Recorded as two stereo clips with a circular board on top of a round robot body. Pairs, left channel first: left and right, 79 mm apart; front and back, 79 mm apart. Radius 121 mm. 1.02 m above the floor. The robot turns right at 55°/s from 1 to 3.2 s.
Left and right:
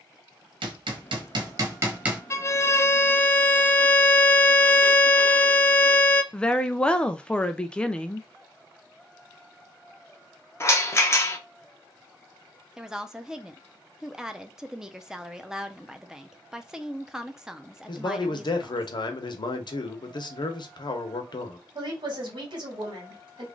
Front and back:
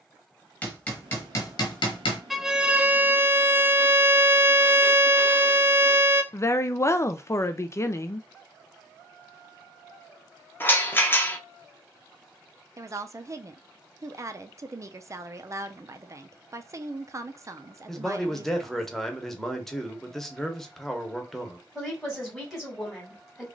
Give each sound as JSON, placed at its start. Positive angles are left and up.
{"t": 0.6, "sound": "hammering", "azimuth_deg": -75, "distance_m": 1.0}
{"t": 2.3, "sound": "a violin", "azimuth_deg": 90, "distance_m": 0.6}
{"t": 6.3, "sound": "a woman speaking", "azimuth_deg": 20, "distance_m": 0.5}
{"t": 10.6, "sound": "a rattle", "azimuth_deg": 50, "distance_m": 1.0}
{"t": 12.8, "sound": "a woman speaking", "azimuth_deg": -170, "distance_m": 0.7}
{"t": 17.9, "sound": "a man speaking", "azimuth_deg": 85, "distance_m": 1.0}
{"t": 21.8, "sound": "a woman speaking", "azimuth_deg": -90, "distance_m": 1.9}